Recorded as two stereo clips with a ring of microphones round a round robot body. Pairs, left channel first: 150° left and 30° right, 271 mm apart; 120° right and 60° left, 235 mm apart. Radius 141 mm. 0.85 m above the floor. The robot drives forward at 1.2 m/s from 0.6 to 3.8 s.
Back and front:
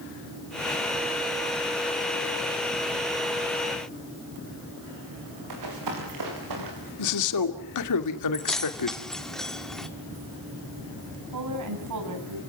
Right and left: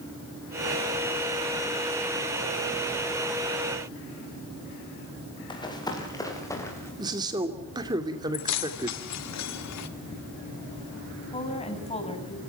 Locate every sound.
5.5 s running footsteps: 50° right, 7.5 m; by 6.9 s 40° right, 8 m
7.0 s a man speaking: 135° left, 2.5 m
8.3 s keys jangling: 120° right, 1.6 m
11.3 s a woman speaking: 55° right, 6 m